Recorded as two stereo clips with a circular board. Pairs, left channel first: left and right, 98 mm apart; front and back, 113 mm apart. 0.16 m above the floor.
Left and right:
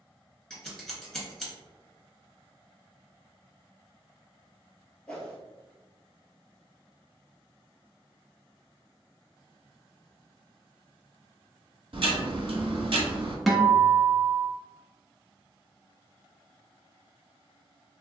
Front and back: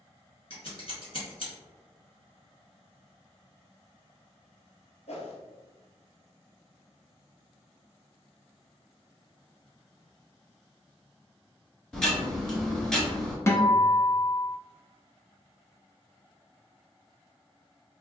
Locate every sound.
0.5 s scissors: 10° left, 1.4 m
5.1 s a whoosh: 10° left, 0.8 m
11.9 s ticking: 80° right, 0.8 m
13.5 s a guitar: straight ahead, 0.6 m